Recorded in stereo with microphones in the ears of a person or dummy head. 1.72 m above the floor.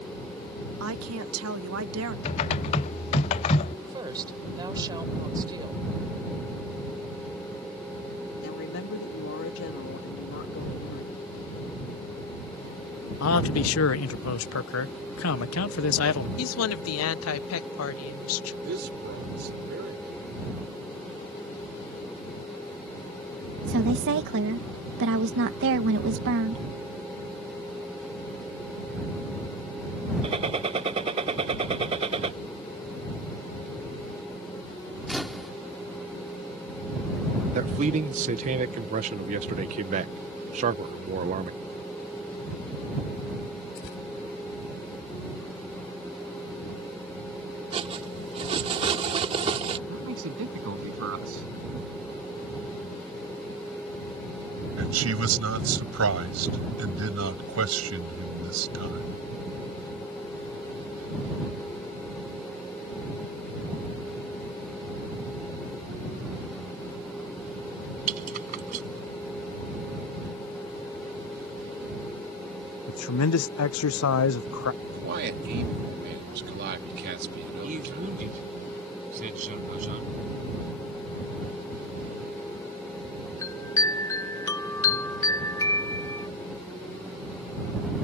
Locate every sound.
0.8 s a woman speaking: 85° right
2.2 s typing on a keyboard: 20° left (ahead or behind)
3.9 s a woman speaking: 25° right (ahead or behind)
8.4 s a woman speaking: 75° left (ahead or behind)
13.2 s a man speaking: 75° left (ahead or behind)
16.4 s a woman speaking: 85° left
18.6 s a man speaking: 60° right (ahead or behind)
23.7 s a woman speaking: 60° right (ahead or behind)
30.2 s a gunshot: 30° right (ahead or behind)
35.1 s a camera shutter: centre (ahead or behind)
37.5 s a man speaking: 35° right (ahead or behind)
43.8 s tearing paper: 60° left (ahead or behind)
47.7 s cutlery clinking: 30° right (ahead or behind)
49.9 s a man speaking: 80° right
54.8 s a man speaking: 80° right
68.1 s a rattle: 45° right (ahead or behind)
72.9 s a man speaking: 80° left
74.8 s a man speaking: 60° right (ahead or behind)
77.6 s a man speaking: 45° right (ahead or behind)
83.4 s a chime: 15° left (ahead or behind)